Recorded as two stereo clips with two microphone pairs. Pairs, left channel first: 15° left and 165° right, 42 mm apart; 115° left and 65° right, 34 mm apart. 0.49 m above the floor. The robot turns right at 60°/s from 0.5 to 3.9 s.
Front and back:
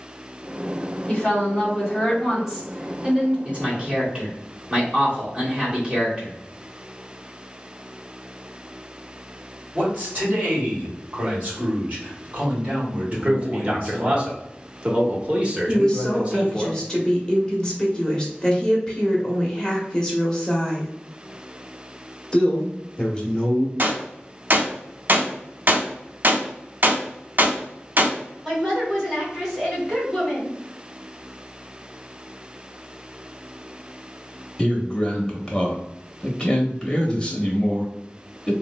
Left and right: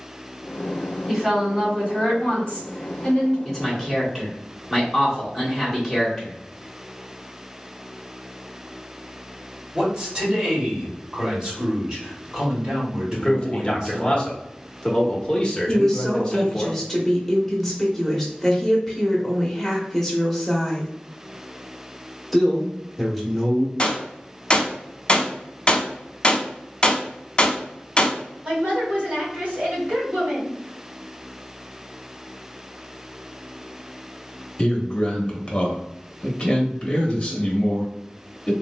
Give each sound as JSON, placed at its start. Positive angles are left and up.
{"t": 1.1, "sound": "a woman speaking", "azimuth_deg": 35, "distance_m": 1.5}
{"t": 3.5, "sound": "a man speaking", "azimuth_deg": -165, "distance_m": 1.4}
{"t": 9.7, "sound": "a man speaking", "azimuth_deg": -120, "distance_m": 1.8}
{"t": 13.1, "sound": "a man speaking", "azimuth_deg": 160, "distance_m": 0.8}
{"t": 15.7, "sound": "a woman speaking", "azimuth_deg": 30, "distance_m": 0.8}
{"t": 22.3, "sound": "a man speaking", "azimuth_deg": 10, "distance_m": 0.8}
{"t": 23.8, "sound": "a gunshot", "azimuth_deg": 170, "distance_m": 0.5}
{"t": 28.4, "sound": "a woman speaking", "azimuth_deg": -75, "distance_m": 1.8}
{"t": 34.6, "sound": "a man speaking", "azimuth_deg": 65, "distance_m": 0.7}